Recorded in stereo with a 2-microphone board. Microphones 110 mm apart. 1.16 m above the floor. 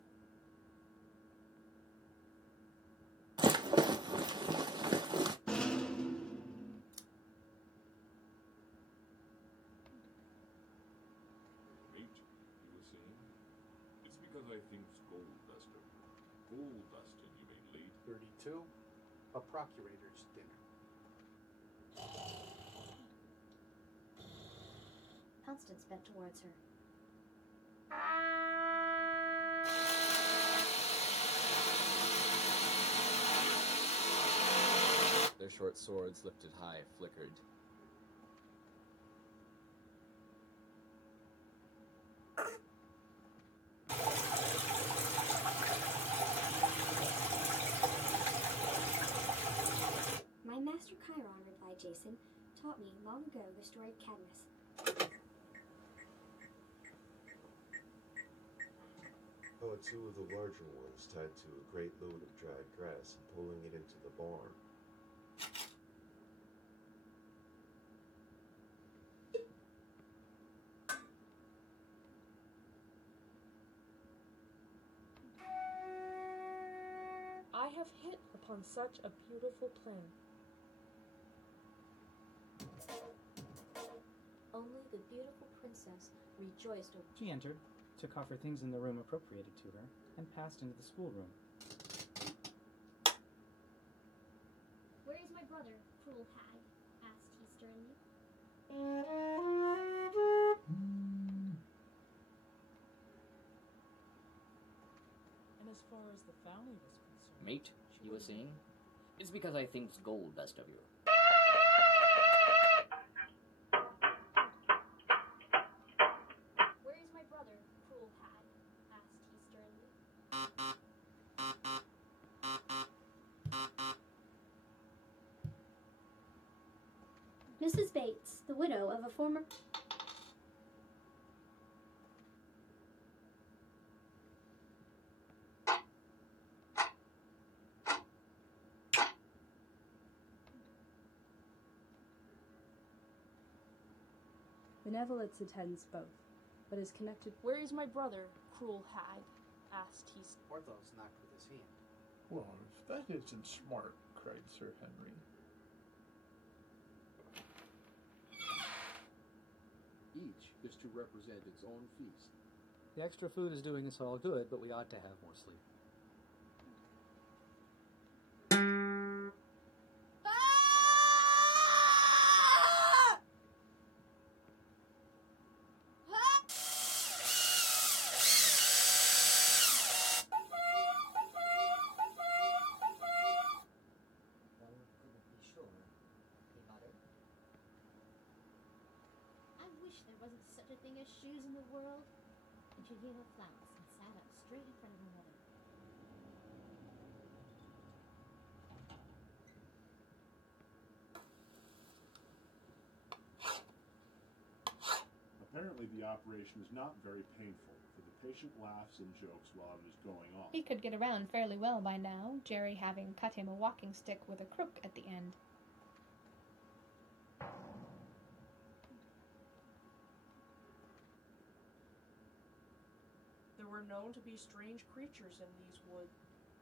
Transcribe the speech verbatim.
I think it's gold dust. Gold dust, and you may lead. thirty-two. A procurator's dinner. Constance bent towards her. Their short swords lifted high flickered. Master Chiron, replied Jason, taught me long ago the story of Cadmus. Oh, two of the larger ones tied to a great load of dried grass and pulling it into the barn. I have hit upon such a beautiful plan. Only the beautiful princess rejoiced over. She entered, took off her things in the room appropriated to her, and passed into the schoolroom. Where is my brother, cruel hag? Asked he sternly. And as far as the family was concerned... Mate, you were saying? It's because I think's gold best of you. Missus Bates, the widow of a former... Benevolence attends both, but is connected... Where is my brother, cruel hag? Asked he... Porthos knocked with his hand. Well, if that isn't smart, cried Sir Henry. Each is to represent its own feast. The extra food is doing us all good, but we ought to have more sleep. There wasn't such a thing as shoes in the world. And she gave a flounce and sat up straight in front of her mother. Apparently the operation is not very painful, for the patient laughs and jokes while it is going on. He could get around fairly well by now, Jerry having cut him a walking stick with a crook at the end. There were known to be strange creatures in these woods.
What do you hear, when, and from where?
3.4 s a rattle: 40° right (ahead or behind), 0.6 m
5.5 s a rattle: 10° left (ahead or behind), 0.6 m
6.9 s scissors: 30° right (ahead or behind), 0.5 m
11.8 s a man speaking: 55° right (ahead or behind), 2 m
18.1 s a man speaking: 25° right (ahead or behind), 2.5 m
21.9 s snoring: 25° right (ahead or behind), 3.5 m
25.4 s a woman speaking: 15° right (ahead or behind), 2.5 m
27.9 s a trumpet: 15° right (ahead or behind), 3 m
29.6 s sawing: 75° left (ahead or behind), 0.9 m
35.4 s a man speaking: 35° right (ahead or behind), 0.6 m
42.4 s a baby crying: 25° right (ahead or behind), 0.9 m
43.9 s dripping: 20° right (ahead or behind), 3.5 m
50.4 s a woman speaking: 55° right (ahead or behind), 2.5 m
54.8 s an alarm: 25° right (ahead or behind), 3 m
59.6 s a man speaking: 25° right (ahead or behind), 3.5 m
65.4 s a camera shutter: 60° left (ahead or behind), 1.5 m
69.3 s a cowbell: 60° right (ahead or behind), 1.0 m
70.9 s dishes clattering: 15° right (ahead or behind), 3 m
75.4 s a flute: centre (ahead or behind), 0.6 m
77.5 s a woman speaking: 60° right (ahead or behind), 0.7 m
82.6 s a man speaking: 5° right (ahead or behind), 1.5 m
84.5 s a woman speaking: 35° right (ahead or behind), 1.8 m
87.2 s a man speaking: 55° left (ahead or behind), 0.7 m
91.6 s tape being pulled: 30° right (ahead or behind), 2 m
93.0 s a clap: 55° right (ahead or behind), 0.8 m
95.0 s a woman speaking: 55° right (ahead or behind), 2 m
98.7 s a flute: 60° left (ahead or behind), 1.1 m
100.7 s a phone buzzing: 85° left, 1.6 m
105.6 s a woman speaking: 60° left (ahead or behind), 0.9 m
107.4 s a man speaking: 50° left (ahead or behind), 0.8 m
111.1 s a scream: 30° right (ahead or behind), 2 m
112.9 s hammering: 35° right (ahead or behind), 3 m
116.8 s a woman speaking: 40° right (ahead or behind), 3 m
120.3 s an alarm: 75° right (ahead or behind), 1.0 m
123.5 s a thud: 15° right (ahead or behind), 0.9 m
127.6 s a woman speaking: 20° right (ahead or behind), 2.5 m
129.5 s a dropped coin: 60° left (ahead or behind), 1.9 m
135.7 s ticking: 25° left (ahead or behind), 0.9 m
138.9 s a finger snap: 55° right (ahead or behind), 2.5 m
144.8 s a woman speaking: 25° left (ahead or behind), 0.5 m
147.4 s a woman speaking: 40° right (ahead or behind), 0.5 m
150.5 s a man speaking: 30° right (ahead or behind), 2.5 m
152.3 s a man speaking: 60° right (ahead or behind), 1.2 m
157.2 s a squeak: 10° right (ahead or behind), 0.6 m
160.1 s a man speaking: 50° left (ahead or behind), 0.8 m
163.0 s a man speaking: 45° left (ahead or behind), 0.5 m
168.5 s a guitar: 25° left (ahead or behind), 0.7 m
170.2 s a shout: 45° right (ahead or behind), 0.9 m
176.5 s a drill: centre (ahead or behind), 0.8 m
180.3 s a violin: 55° right (ahead or behind), 0.8 m
184.6 s a man speaking: 45° right (ahead or behind), 2 m
189.6 s a woman speaking: 70° left (ahead or behind), 1.0 m
195.5 s a sliding door: 55° right (ahead or behind), 1.2 m
201.2 s writing: 50° right (ahead or behind), 0.6 m
205.4 s a man speaking: 60° left (ahead or behind), 1.8 m
210.5 s a woman speaking: 80° right, 0.7 m
217.4 s an explosion: 25° left (ahead or behind), 0.6 m
223.6 s a woman speaking: centre (ahead or behind), 2.5 m